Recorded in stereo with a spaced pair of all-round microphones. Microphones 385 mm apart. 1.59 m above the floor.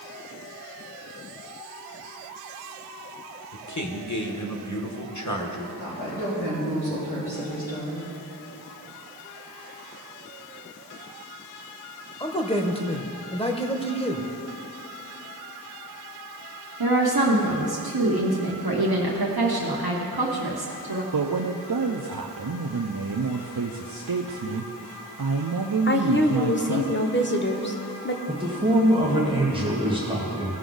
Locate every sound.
3.5 s a man speaking: 50° left (ahead or behind), 1.2 m
5.8 s a woman speaking: 30° left (ahead or behind), 3 m
12.2 s a man speaking: 15° left (ahead or behind), 0.8 m
16.8 s a woman speaking: 70° right (ahead or behind), 1.0 m
21.1 s a man speaking: 60° right (ahead or behind), 0.5 m
25.9 s a woman speaking: 30° left (ahead or behind), 0.8 m
28.3 s a man speaking: 15° right (ahead or behind), 1.3 m